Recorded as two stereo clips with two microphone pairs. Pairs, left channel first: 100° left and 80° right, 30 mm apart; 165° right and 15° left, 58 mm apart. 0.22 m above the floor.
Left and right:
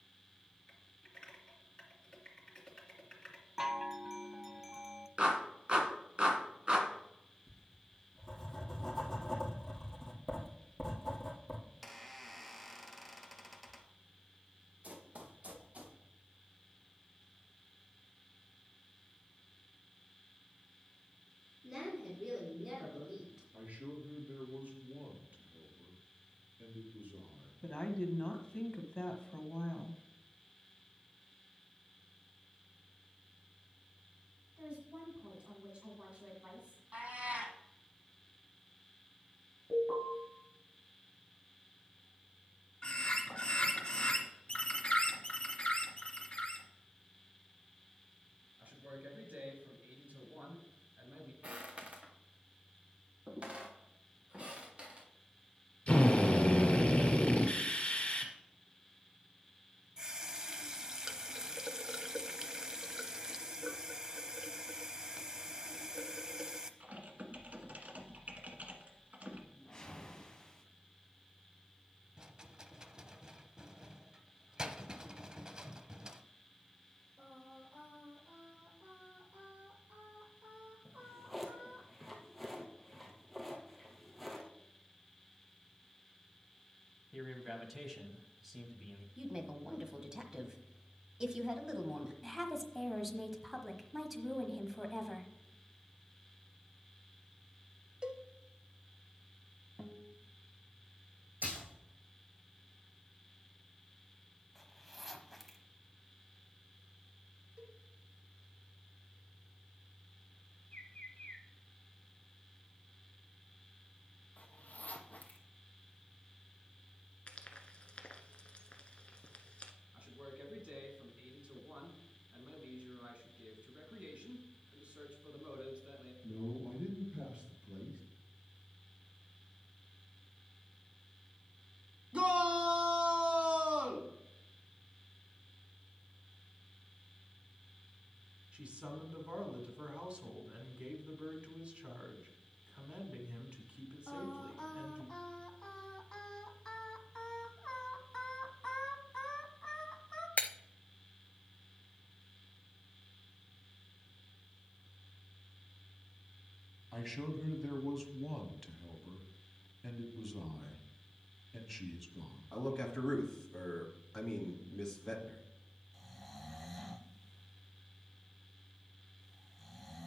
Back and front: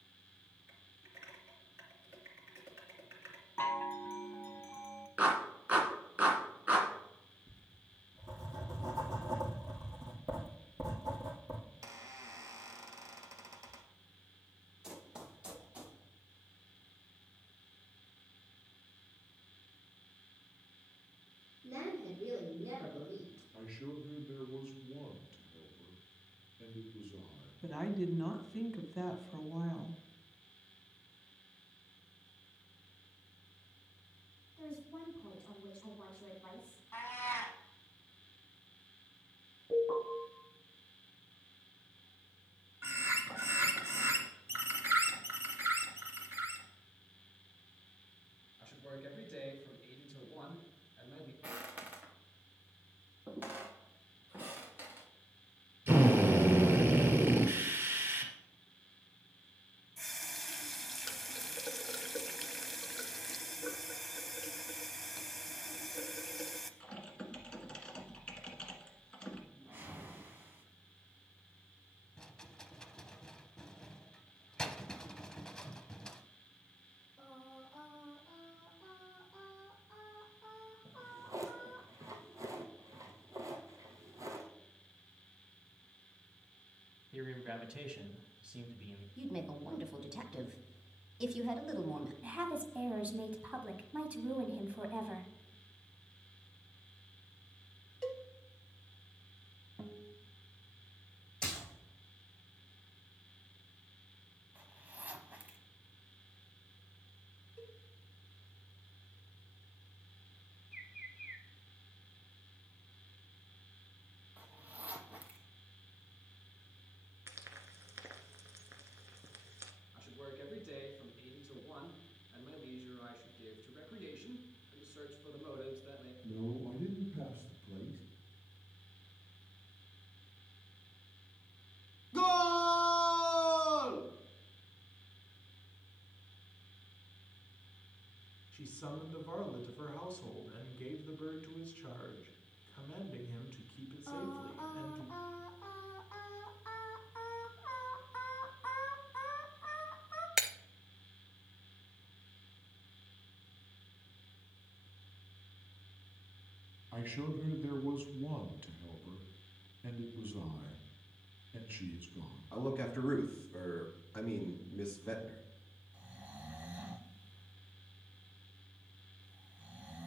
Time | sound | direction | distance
0.7 | typing on a keyboard | 35° left | 3 m
3.6 | a chime | 150° right | 0.5 m
5.2 | a clap | 40° right | 2 m
7.5 | writing | 15° left | 2.5 m
11.7 | a squeak | 5° left | 1.0 m
14.8 | running footsteps | 60° right | 2.5 m
21.6 | a woman speaking | 15° right | 3 m
23.5 | a man speaking | 65° right | 4 m
27.6 | a woman speaking | 110° left | 1.2 m
34.6 | a woman speaking | 105° right | 2 m
36.9 | a cat meowing | 110° right | 1.9 m
39.7 | an alarm | 80° right | 4.5 m
42.8 | a bird | 45° left | 2 m
48.6 | a man speaking | 90° right | 3.5 m
51.4 | footsteps | 45° right | 1.6 m
55.9 | a drill | 55° left | 2 m
60.0 | a running tap | 80° right | 0.7 m
66.8 | typing on a keyboard | 95° right | 1.2 m
69.5 | a whoosh | 40° left | 1.6 m
72.2 | a rattle | 100° right | 0.6 m
77.2 | singing | 80° right | 4 m
80.8 | a drawer | 5° left | 1.5 m
87.1 | a man speaking | 20° right | 1.4 m
89.2 | a woman speaking | 50° right | 1.4 m
92.2 | a woman speaking | 5° right | 1.1 m
98.0 | a cowbell | 90° right | 0.8 m
99.8 | a guitar | 5° left | 0.9 m
101.4 | a splash | 85° right | 3.5 m
104.5 | a zipper | 5° left | 1.1 m
107.6 | a cowbell | 110° right | 1.6 m
110.7 | a bird | 85° left | 1.5 m
114.4 | a zipper | 75° left | 1.2 m
117.3 | frying | 50° left | 0.9 m
119.9 | a man speaking | 50° right | 2.5 m
126.2 | a man speaking | 35° right | 3.5 m
132.1 | a shout | 105° right | 1.5 m
138.5 | a man speaking | 105° right | 1.8 m
144.1 | singing | 155° left | 1.0 m
150.4 | breaking glass | 95° left | 0.7 m
156.9 | a man speaking | straight ahead | 1.5 m
162.5 | a man speaking | 160° left | 1.2 m
165.9 | snoring | 10° left | 0.8 m